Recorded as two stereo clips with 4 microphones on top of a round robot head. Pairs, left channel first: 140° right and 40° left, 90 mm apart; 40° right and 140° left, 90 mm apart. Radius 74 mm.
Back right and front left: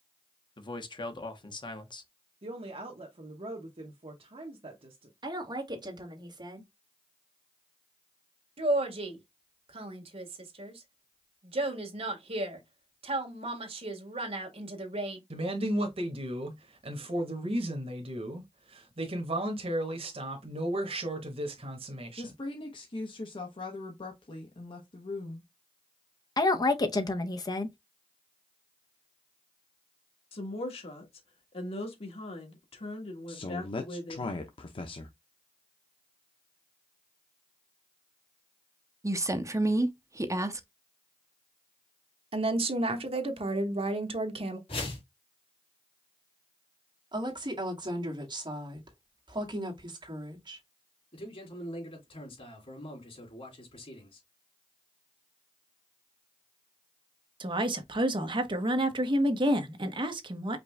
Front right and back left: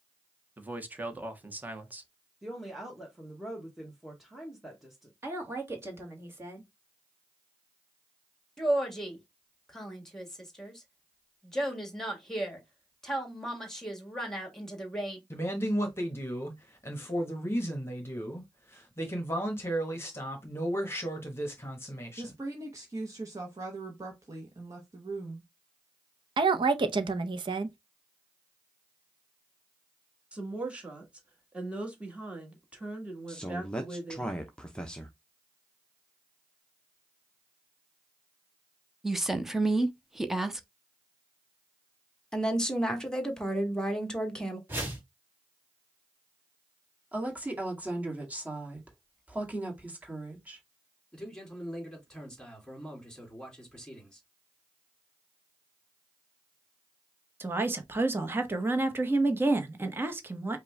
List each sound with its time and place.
0.6 s a man speaking: 155° right, 1.1 m
2.4 s a woman speaking: 50° left, 1.0 m
5.2 s a woman speaking: 75° left, 1.8 m
8.6 s a woman speaking: 45° left, 1.6 m
15.3 s a man speaking: 25° left, 1.1 m
22.2 s a woman speaking: 165° right, 0.9 m
26.4 s a woman speaking: 175° left, 0.7 m
30.3 s a woman speaking: 145° right, 1.7 m
33.3 s a man speaking: 120° right, 0.7 m
39.0 s a woman speaking: 55° left, 0.8 m
42.3 s a woman speaking: 40° left, 1.0 m
44.7 s a whoosh: 155° right, 2.5 m
47.1 s a woman speaking: 65° left, 1.8 m
51.1 s a man speaking: 125° right, 2.5 m
57.4 s a woman speaking: 70° left, 0.9 m